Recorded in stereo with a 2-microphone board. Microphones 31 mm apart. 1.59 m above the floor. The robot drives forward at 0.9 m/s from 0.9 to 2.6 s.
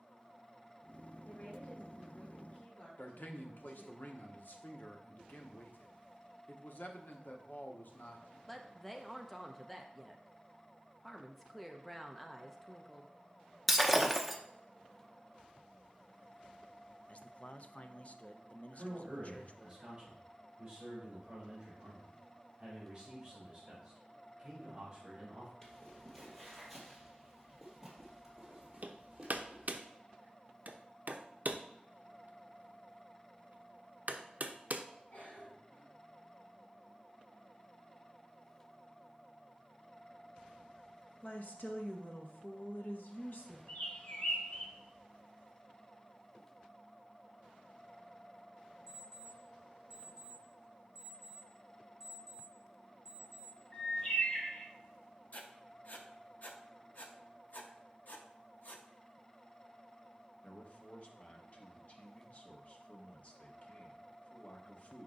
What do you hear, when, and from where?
1.2 s a woman speaking: 65° left (ahead or behind), 2.5 m; by 4.0 s 85° left, 2 m
3.0 s a man speaking: 75° left (ahead or behind), 1.1 m
8.5 s a woman speaking: 10° left (ahead or behind), 0.6 m
13.7 s breaking glass: 5° right (ahead or behind), 0.7 m
17.1 s a man speaking: 45° left (ahead or behind), 0.6 m
18.7 s a man speaking: 20° right (ahead or behind), 4 m
25.6 s footsteps: 15° left (ahead or behind), 2.5 m; by 29.8 s 25° right (ahead or behind), 3 m
28.8 s hammering: 60° right (ahead or behind), 0.7 m
35.1 s a cough: 55° left (ahead or behind), 3.5 m
41.2 s a woman speaking: 60° left (ahead or behind), 1.3 m
43.7 s a bird: 65° left (ahead or behind), 2.5 m
48.9 s an alarm clock: 15° right (ahead or behind), 3 m
53.7 s a bird: 35° left (ahead or behind), 3 m
55.3 s writing: 55° left (ahead or behind), 1.0 m
60.4 s a man speaking: 40° left (ahead or behind), 1.2 m